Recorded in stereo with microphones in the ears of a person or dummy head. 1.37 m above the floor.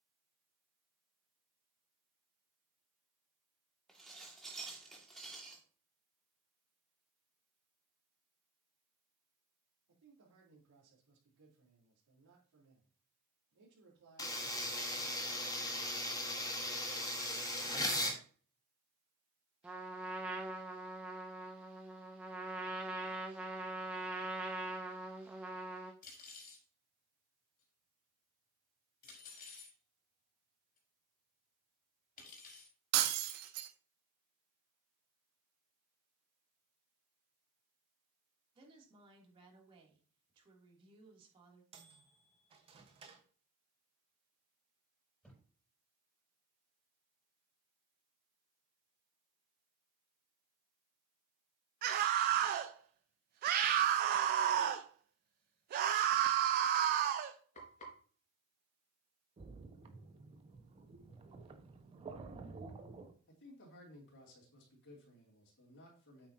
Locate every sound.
3.9 s dishes clattering: 5° left (ahead or behind), 2 m
9.9 s a man speaking: 85° right, 4 m
14.2 s a buzzer: 25° left (ahead or behind), 1.7 m
19.6 s a trumpet: centre (ahead or behind), 0.7 m
26.0 s cutlery clinking: 50° left (ahead or behind), 4 m
32.9 s breaking glass: 75° right (ahead or behind), 1.6 m
38.5 s a woman speaking: 25° right (ahead or behind), 3 m
41.7 s a microwave: 25° right (ahead or behind), 1.4 m
45.2 s a thud: 5° left (ahead or behind), 6 m
51.8 s a scream: 45° right (ahead or behind), 0.9 m
57.5 s frying: 45° left (ahead or behind), 3.5 m
59.4 s a splash: 30° right (ahead or behind), 1.3 m
63.3 s a man speaking: 65° left (ahead or behind), 3.5 m